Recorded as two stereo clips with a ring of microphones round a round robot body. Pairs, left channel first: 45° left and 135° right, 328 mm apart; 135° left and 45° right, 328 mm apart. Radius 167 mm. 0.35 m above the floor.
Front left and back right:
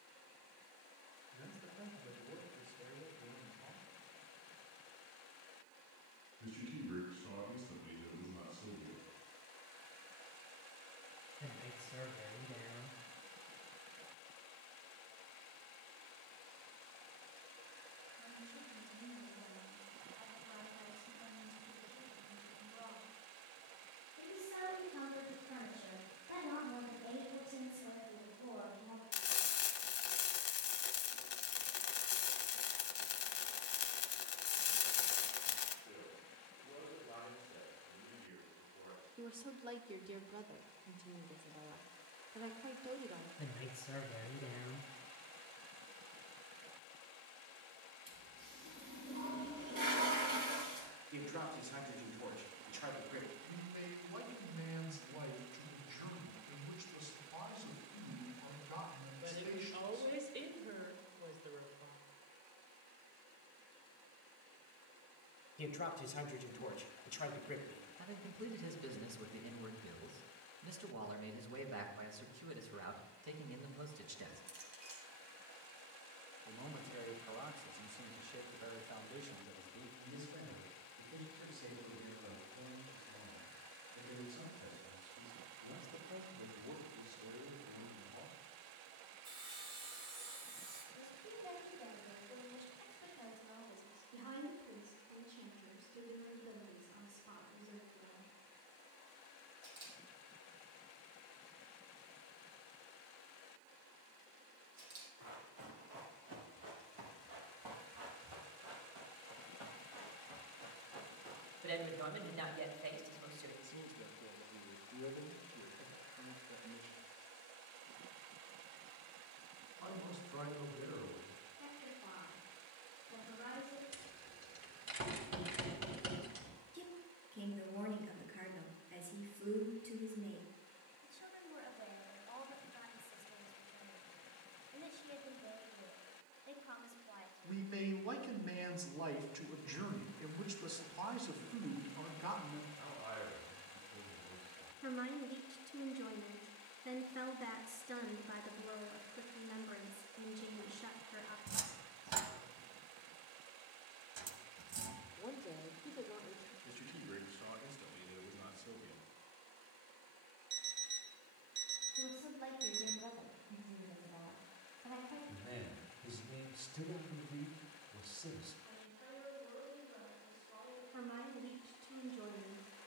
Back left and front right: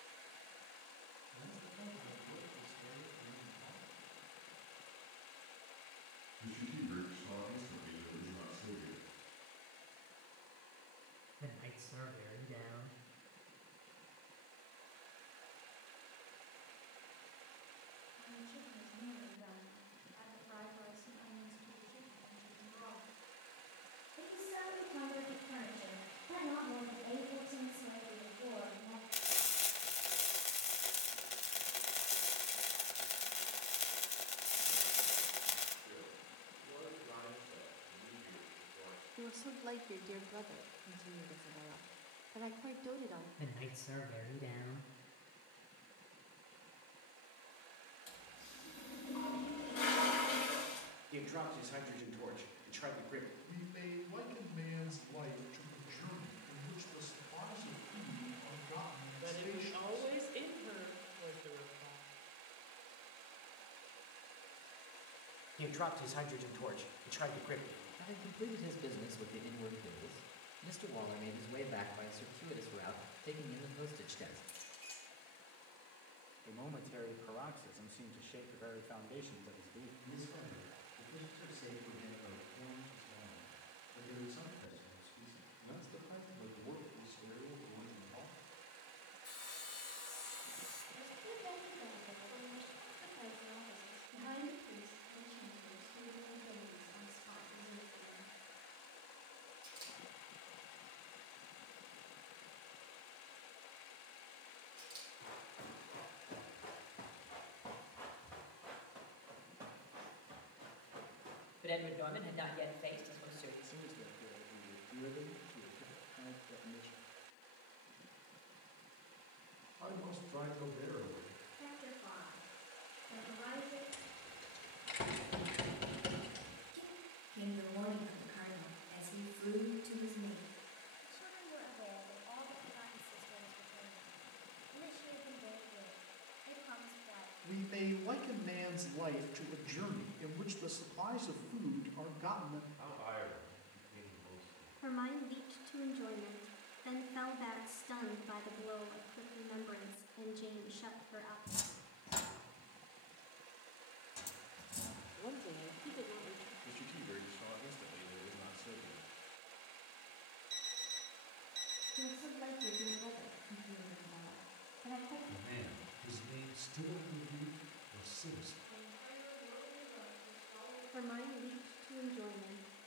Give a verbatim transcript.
That's the point of the book, to stay at learning time. Mister T-Bird saw instantly that it was not Sylvia. The lights are very down. I'm sure there's no way that I applied by sometimes to the children involved. It was sadly covered with furniture, had not more than eight or ten square feet of floor and had You are so like your dear brother, continued Isabella, that I quite doted on. The nights are very down. He had dropped his hydrogen torch and tried to grip it. A white man's life to a journey in which the supplies of food are gotten. But it was always in her, was the reply. He had dropped his hydrogen torch and tried to grip it. Having completed his business with the inward bills, Mister Waller made his way back by a circuitous route, taking in the postage desk. The momentary paroxysm seemed to shake the very foundations of his being. In this manner, the fugitive saved would get about twenty inches long, but there was some test of species. Once the front of the work was very warm and hot. There's a few vacant buildings in which defense and offices behind the police and chambers stood in the buildings on the spot reserved for them. But Edmund Norman had not yet faced his most serious news. That he was driven to attack that mission. I must try no better. Chapter five. The horizon. Came the warning of the Cardinal as he flew to his mate. The children were aware that all but Cotton's sister was returning, and that she had been very good. They promised quiet. We may liken man's life to a journey in which the supplies of food are gotten. How iron became the most. Her mind leaped to enjoyment, then fell back stunned by the blow of quick remembrance when Jane shut her eyes. One day, he did not return. Mister T-Bird saw instantly that it was not Sylvia. He was so like your dear brother, continued Isabella. But I quite... The man, his name still unrevealed, was sinister. Her mind leaped to enjoyment,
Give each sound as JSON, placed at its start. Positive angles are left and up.
{"t": 1.3, "sound": "a man speaking", "azimuth_deg": -80, "distance_m": 4.0}
{"t": 6.4, "sound": "a man speaking", "azimuth_deg": -95, "distance_m": 5.5}
{"t": 11.4, "sound": "a man speaking", "azimuth_deg": -35, "distance_m": 1.3}
{"t": 18.2, "sound": "a woman speaking", "azimuth_deg": -145, "distance_m": 5.0}
{"t": 24.2, "sound": "a woman speaking", "azimuth_deg": -125, "distance_m": 5.0}
{"t": 29.1, "sound": "frying", "azimuth_deg": 70, "distance_m": 0.9}
{"t": 35.9, "sound": "a man speaking", "azimuth_deg": -105, "distance_m": 6.0}
{"t": 39.2, "sound": "a woman speaking", "azimuth_deg": -100, "distance_m": 0.8}
{"t": 43.4, "sound": "a man speaking", "azimuth_deg": 85, "distance_m": 1.5}
{"t": 48.1, "sound": "a toilet flushing", "azimuth_deg": 160, "distance_m": 3.5}
{"t": 51.1, "sound": "a man speaking", "azimuth_deg": -105, "distance_m": 4.5}
{"t": 53.4, "sound": "a man speaking", "azimuth_deg": -160, "distance_m": 4.0}
{"t": 59.2, "sound": "a woman speaking", "azimuth_deg": -95, "distance_m": 1.5}
{"t": 65.6, "sound": "a man speaking", "azimuth_deg": 105, "distance_m": 1.6}
{"t": 68.0, "sound": "a man speaking", "azimuth_deg": -170, "distance_m": 1.9}
{"t": 74.5, "sound": "a clink", "azimuth_deg": -155, "distance_m": 2.0}
{"t": 76.5, "sound": "a man speaking", "azimuth_deg": -140, "distance_m": 1.9}
{"t": 80.0, "sound": "a man speaking", "azimuth_deg": -175, "distance_m": 4.5}
{"t": 85.6, "sound": "a man speaking", "azimuth_deg": -170, "distance_m": 5.5}
{"t": 89.2, "sound": "sawing", "azimuth_deg": -175, "distance_m": 3.5}
{"t": 90.9, "sound": "a woman speaking", "azimuth_deg": -135, "distance_m": 5.5}
{"t": 94.1, "sound": "a woman speaking", "azimuth_deg": -95, "distance_m": 3.0}
{"t": 99.6, "sound": "a camera shutter", "azimuth_deg": -120, "distance_m": 4.5}
{"t": 105.2, "sound": "running footsteps", "azimuth_deg": -170, "distance_m": 6.5}
{"t": 111.6, "sound": "a man speaking", "azimuth_deg": -170, "distance_m": 2.0}
{"t": 113.6, "sound": "a man speaking", "azimuth_deg": -155, "distance_m": 3.0}
{"t": 119.8, "sound": "a man speaking", "azimuth_deg": -120, "distance_m": 4.0}
{"t": 121.6, "sound": "a woman speaking", "azimuth_deg": -135, "distance_m": 4.5}
{"t": 123.9, "sound": "a rattle", "azimuth_deg": -175, "distance_m": 2.5}
{"t": 126.7, "sound": "a woman speaking", "azimuth_deg": -70, "distance_m": 5.0}
{"t": 131.0, "sound": "a woman speaking", "azimuth_deg": 175, "distance_m": 2.5}
{"t": 137.4, "sound": "a man speaking", "azimuth_deg": -110, "distance_m": 2.5}
{"t": 142.8, "sound": "a man speaking", "azimuth_deg": -105, "distance_m": 2.0}
{"t": 144.8, "sound": "a woman speaking", "azimuth_deg": 160, "distance_m": 3.0}
{"t": 151.5, "sound": "a cupboard door", "azimuth_deg": -150, "distance_m": 1.0}
{"t": 155.2, "sound": "a woman speaking", "azimuth_deg": 105, "distance_m": 0.8}
{"t": 156.6, "sound": "a man speaking", "azimuth_deg": -170, "distance_m": 1.8}
{"t": 160.5, "sound": "an alarm clock", "azimuth_deg": -100, "distance_m": 0.9}
{"t": 162.0, "sound": "a woman speaking", "azimuth_deg": -140, "distance_m": 2.5}
{"t": 165.3, "sound": "a man speaking", "azimuth_deg": -65, "distance_m": 2.5}
{"t": 168.6, "sound": "a woman speaking", "azimuth_deg": -95, "distance_m": 6.0}
{"t": 170.9, "sound": "a woman speaking", "azimuth_deg": -130, "distance_m": 1.9}